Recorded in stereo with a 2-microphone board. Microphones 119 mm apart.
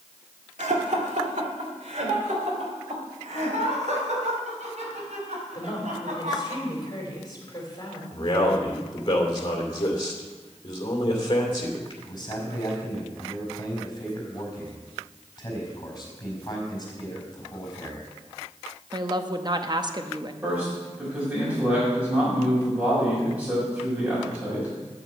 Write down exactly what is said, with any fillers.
Extremely courteous, profound. In reality, the bell does not exist. It is only a fancy. It was Saturday afternoon, and they were playing their favorite war game. Teddy, of course, being prime instigator of the whole affair. My love would not ask of you at first, because the intellect does not move the body except through the appetite.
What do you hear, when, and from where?
0.6 s laughter: 70° right (ahead or behind), 1.8 m; by 6.5 s 75° right (ahead or behind), 5.5 m
5.5 s a woman speaking: 35° left (ahead or behind), 3 m
8.1 s a man speaking: 40° left (ahead or behind), 2.5 m
12.1 s a man speaking: 30° left (ahead or behind), 4.5 m
18.9 s a woman speaking: 35° right (ahead or behind), 0.8 m
20.4 s a man speaking: 20° right (ahead or behind), 4.5 m